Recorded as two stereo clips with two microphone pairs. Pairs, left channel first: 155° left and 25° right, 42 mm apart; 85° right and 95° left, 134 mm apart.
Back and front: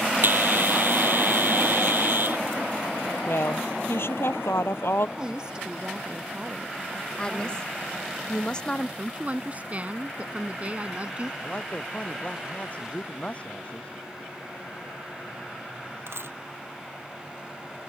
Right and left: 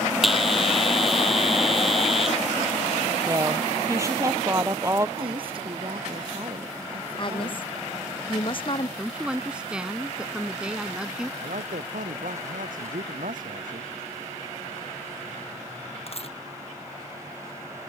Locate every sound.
0.2 s a bell: 5° left
3.3 s a woman speaking: 165° left
5.2 s a woman speaking: 45° left
7.2 s a woman speaking: 135° right
9.0 s a woman speaking: 15° left
11.4 s a man speaking: 100° left
16.1 s a dropped coin: 40° right